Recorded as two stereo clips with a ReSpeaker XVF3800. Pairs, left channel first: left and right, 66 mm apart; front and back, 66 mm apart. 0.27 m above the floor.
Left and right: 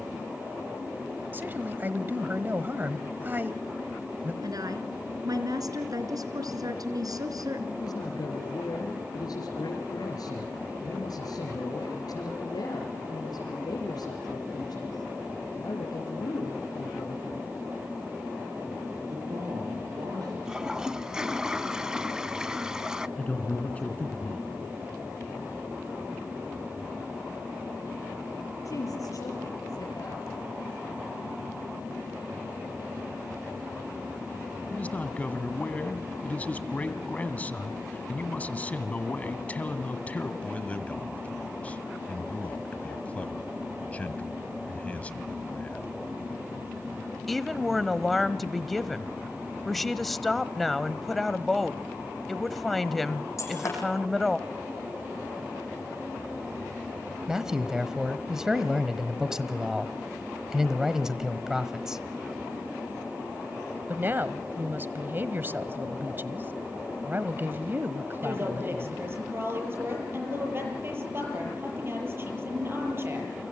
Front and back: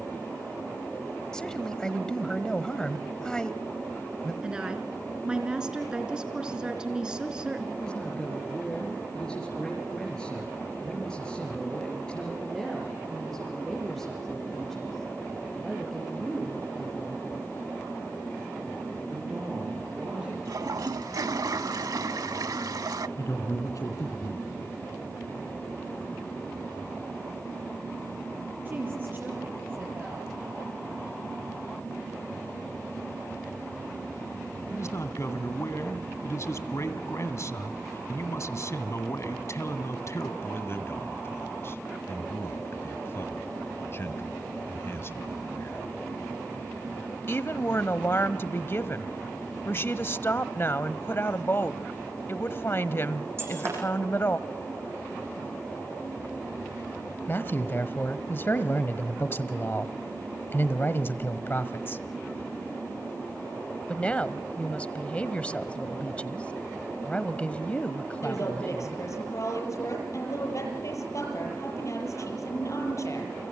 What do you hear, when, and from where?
1.3 s a man speaking: 70° right, 1.5 m
4.4 s a woman speaking: 105° right, 3 m
7.8 s a man speaking: 80° left, 4.5 m
12.4 s a woman speaking: 95° left, 5.5 m
19.1 s a man speaking: 105° right, 9 m
20.4 s a toilet flushing: 170° right, 0.6 m
23.2 s a man speaking: 20° left, 2.5 m
28.6 s a woman speaking: 120° left, 5.5 m
34.7 s a man speaking: 25° left, 2 m
40.4 s a man speaking: 30° left, 1.7 m
47.3 s a woman speaking: 5° left, 1.1 m
53.4 s breaking glass: 130° left, 8 m
57.3 s a man speaking: 15° right, 1.3 m
63.9 s a woman speaking: 60° right, 1.1 m
68.2 s a woman speaking: 35° right, 8 m